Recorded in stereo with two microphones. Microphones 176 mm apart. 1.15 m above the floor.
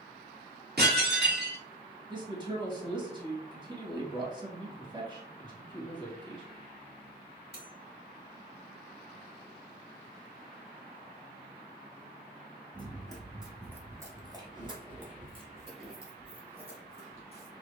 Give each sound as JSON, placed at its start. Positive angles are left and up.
{"t": 0.8, "sound": "dishes clattering", "side_deg": -70, "distance_m": 2.0}
{"t": 2.1, "sound": "a woman speaking", "side_deg": -25, "distance_m": 1.5}
{"t": 7.5, "sound": "cutlery clinking", "side_deg": 55, "distance_m": 2.0}
{"t": 12.7, "sound": "running footsteps", "side_deg": 10, "distance_m": 1.4}